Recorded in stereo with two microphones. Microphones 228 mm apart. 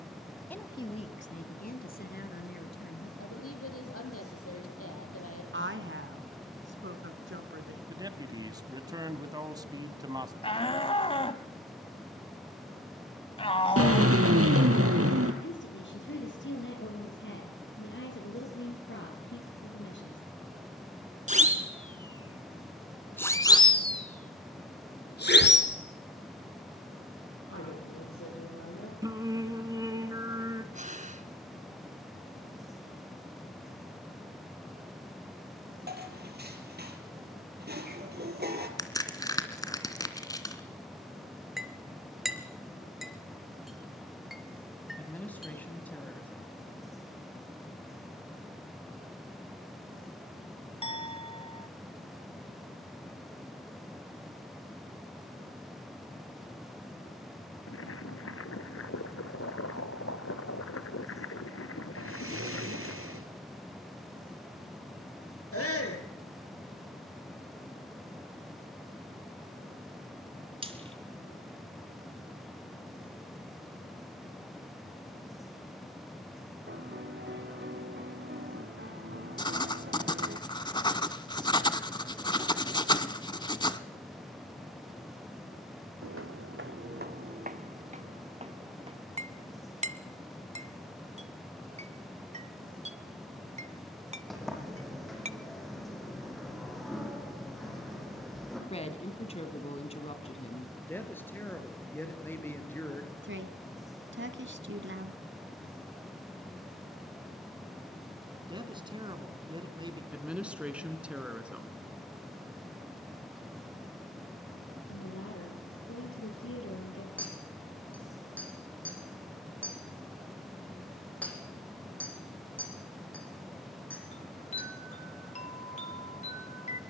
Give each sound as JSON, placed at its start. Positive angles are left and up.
{"t": 0.5, "sound": "a woman speaking", "side_deg": 5, "distance_m": 1.0}
{"t": 3.2, "sound": "a woman speaking", "side_deg": 80, "distance_m": 7.0}
{"t": 5.5, "sound": "a woman speaking", "side_deg": -55, "distance_m": 2.0}
{"t": 7.9, "sound": "a man speaking", "side_deg": -15, "distance_m": 1.4}
{"t": 10.4, "sound": "a shout", "side_deg": 25, "distance_m": 1.9}
{"t": 13.8, "sound": "a drill", "side_deg": -80, "distance_m": 3.5}
{"t": 15.4, "sound": "a woman speaking", "side_deg": 55, "distance_m": 5.0}
{"t": 21.3, "sound": "a siren", "side_deg": -35, "distance_m": 2.5}
{"t": 27.5, "sound": "a woman speaking", "side_deg": 65, "distance_m": 7.0}
{"t": 29.0, "sound": "singing", "side_deg": -15, "distance_m": 1.7}
{"t": 30.7, "sound": "breathing", "side_deg": -35, "distance_m": 1.5}
{"t": 35.9, "sound": "dishes clattering", "side_deg": -45, "distance_m": 4.0}
{"t": 38.8, "sound": "a crack", "side_deg": 15, "distance_m": 3.0}
{"t": 41.6, "sound": "a clink", "side_deg": 0, "distance_m": 3.0}
{"t": 45.0, "sound": "a woman speaking", "side_deg": 5, "distance_m": 1.7}
{"t": 50.8, "sound": "a clink", "side_deg": 25, "distance_m": 0.7}
{"t": 57.7, "sound": "boiling", "side_deg": 85, "distance_m": 0.9}
{"t": 62.0, "sound": "snoring", "side_deg": -70, "distance_m": 2.0}
{"t": 65.5, "sound": "a shout", "side_deg": 75, "distance_m": 6.5}
{"t": 70.6, "sound": "frying", "side_deg": -25, "distance_m": 3.5}
{"t": 76.7, "sound": "a piano", "side_deg": -55, "distance_m": 1.8}
{"t": 79.4, "sound": "writing", "side_deg": 20, "distance_m": 1.1}
{"t": 86.0, "sound": "footsteps", "side_deg": -75, "distance_m": 0.6}
{"t": 89.2, "sound": "a clink", "side_deg": -30, "distance_m": 1.3}
{"t": 94.3, "sound": "a sliding door", "side_deg": 0, "distance_m": 6.0}
{"t": 98.7, "sound": "a woman speaking", "side_deg": 25, "distance_m": 2.5}
{"t": 100.9, "sound": "a man speaking", "side_deg": 10, "distance_m": 4.0}
{"t": 103.2, "sound": "a woman speaking", "side_deg": -55, "distance_m": 1.8}
{"t": 108.5, "sound": "a man speaking", "side_deg": -20, "distance_m": 2.5}
{"t": 110.1, "sound": "a woman speaking", "side_deg": -5, "distance_m": 2.5}
{"t": 114.9, "sound": "a woman speaking", "side_deg": 65, "distance_m": 5.0}
{"t": 117.2, "sound": "a clink", "side_deg": 5, "distance_m": 5.5}
{"t": 124.1, "sound": "a chime", "side_deg": 30, "distance_m": 2.0}